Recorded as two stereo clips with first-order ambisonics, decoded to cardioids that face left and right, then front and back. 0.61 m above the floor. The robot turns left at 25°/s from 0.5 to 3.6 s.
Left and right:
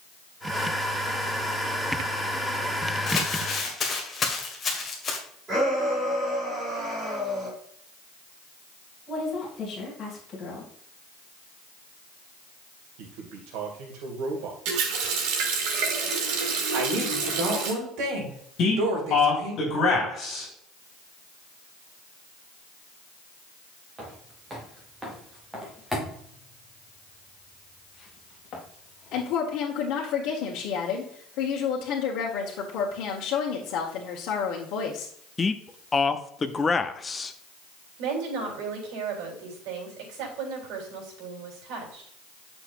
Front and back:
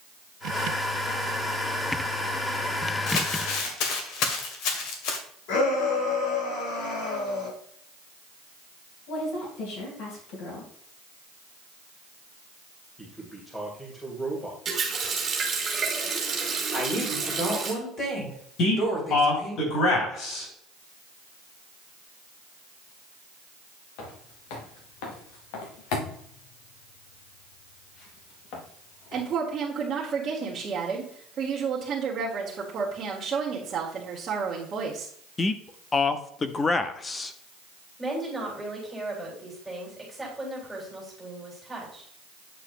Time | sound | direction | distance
3.1 | crumpling | 35° left | 2 m
5.5 | a shout | 15° right | 5 m
9.1 | a woman speaking | 20° left | 3.5 m
13.0 | a man speaking | 80° right | 2.5 m
14.7 | a running tap | 110° right | 2.5 m
16.7 | a woman speaking | 60° right | 4.5 m
18.6 | a man speaking | 40° left | 4 m
24.0 | footsteps | 20° right | 3.5 m
29.1 | a woman speaking | 120° left | 1.6 m
35.4 | a man speaking | 40° left | 0.5 m
38.0 | a woman speaking | 90° right | 3.5 m